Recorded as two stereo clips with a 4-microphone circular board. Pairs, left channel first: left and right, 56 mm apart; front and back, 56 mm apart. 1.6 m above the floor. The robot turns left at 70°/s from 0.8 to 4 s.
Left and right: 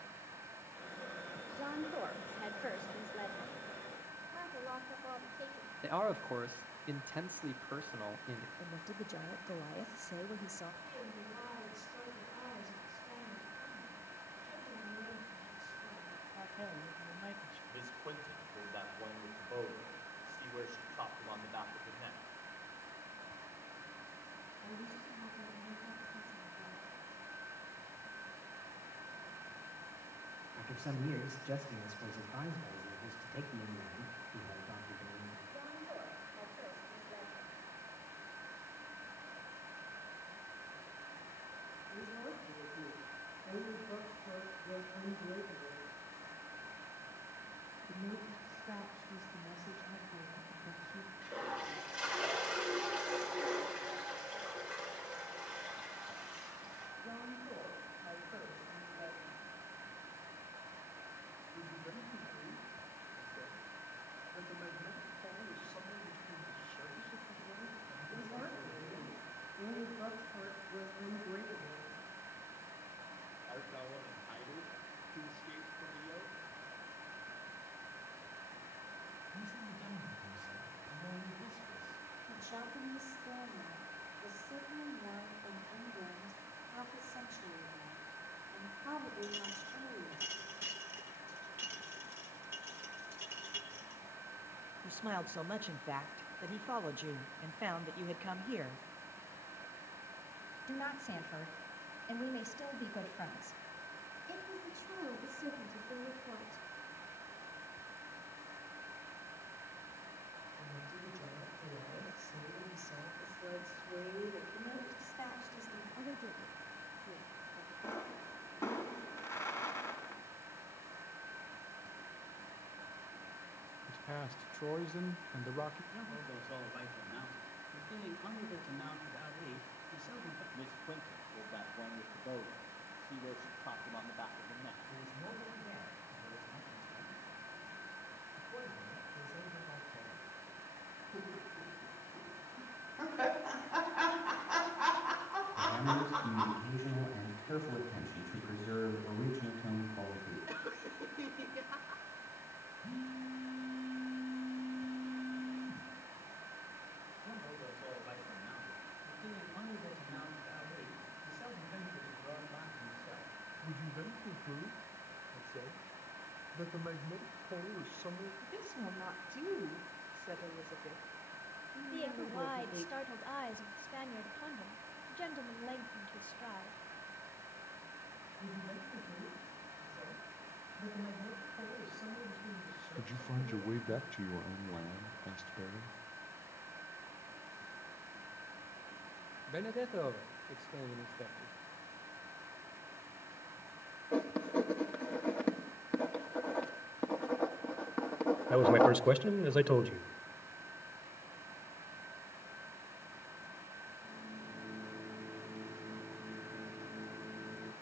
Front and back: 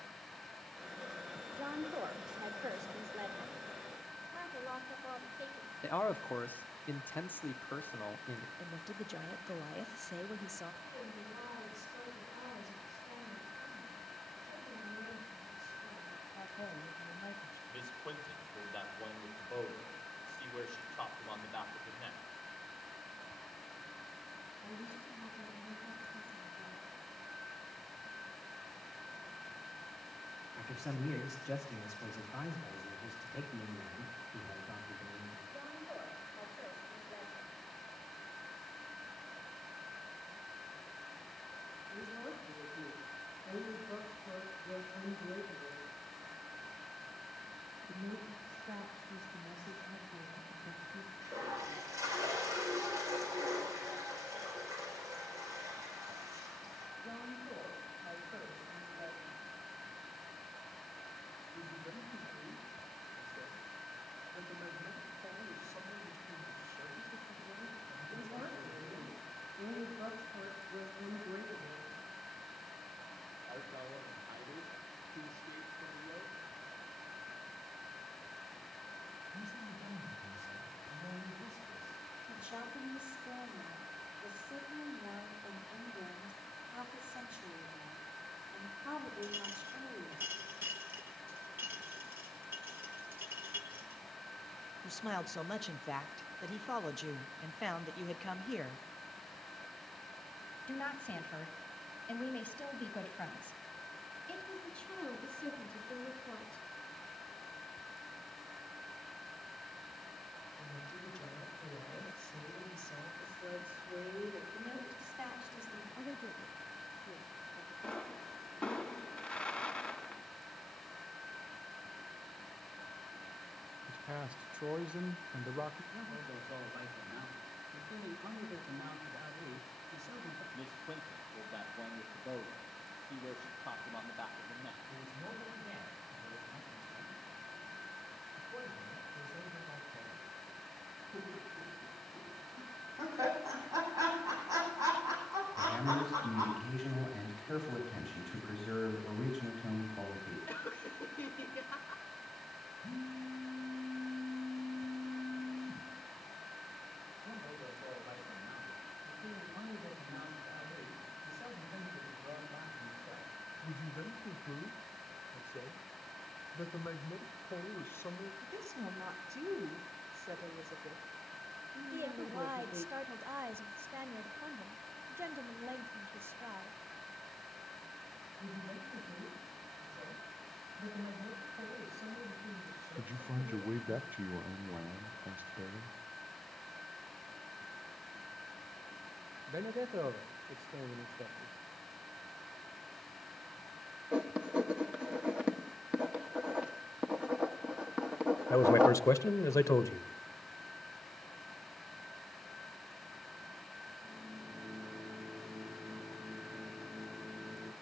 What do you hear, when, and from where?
1.5 s a woman speaking: 115° right, 1.1 m; by 3.6 s 105° left, 1.1 m
4.3 s a woman speaking: 115° right, 3 m
5.8 s a man speaking: 40° right, 0.6 m
8.6 s a woman speaking: 90° left, 0.6 m
10.8 s a woman speaking: 175° right, 8 m
16.3 s a man speaking: 15° right, 0.8 m
17.7 s a man speaking: 80° right, 2 m
24.6 s a woman speaking: 125° right, 9 m
30.6 s a man speaking: 90° right, 1.6 m
35.5 s a woman speaking: 115° right, 6.5 m
41.9 s a woman speaking: 90° left, 8 m
47.9 s a woman speaking: 175° right, 1.7 m
51.2 s a toilet flushing: 160° right, 5.5 m
57.0 s a woman speaking: 135° right, 8 m
61.5 s a man speaking: 155° left, 3.5 m
68.1 s a woman speaking: 155° right, 2.5 m
73.5 s a man speaking: 165° left, 1.8 m
79.3 s a man speaking: 165° right, 6 m
82.3 s a woman speaking: 110° right, 3.5 m
89.2 s a clink: 130° right, 1.4 m
94.8 s a man speaking: 85° right, 0.6 m
100.7 s a woman speaking: 70° left, 1.5 m
104.3 s a woman speaking: 75° right, 3 m
110.6 s a woman speaking: 85° right, 3.5 m
113.2 s a woman speaking: 120° right, 3.5 m
114.5 s a woman speaking: 105° left, 3 m
116.0 s a woman speaking: 115° right, 2 m
117.8 s a pop: 75° left, 2 m
123.9 s a man speaking: 135° left, 0.6 m
125.9 s a man speaking: 165° left, 2.0 m
130.5 s a man speaking: 85° left, 0.9 m
134.9 s a man speaking: 100° left, 4.5 m
141.1 s laughter: 165° right, 10 m
145.6 s a man speaking: 95° left, 3 m
150.5 s laughter: 60° right, 1.1 m
152.8 s a phone buzzing: straight behind, 6.5 m
157.2 s a man speaking: 175° left, 7 m
163.6 s a man speaking: 45° right, 0.9 m
168.4 s a woman speaking: 150° right, 1.2 m
171.9 s a woman speaking: 145° left, 0.6 m
178.4 s a man speaking: 175° left, 7 m
183.0 s a man speaking: 150° left, 0.5 m
189.5 s a man speaking: straight behind, 0.8 m
194.1 s writing: 130° left, 1.2 m
198.5 s a man speaking: 30° right, 0.8 m
204.0 s a microwave: 145° right, 1.3 m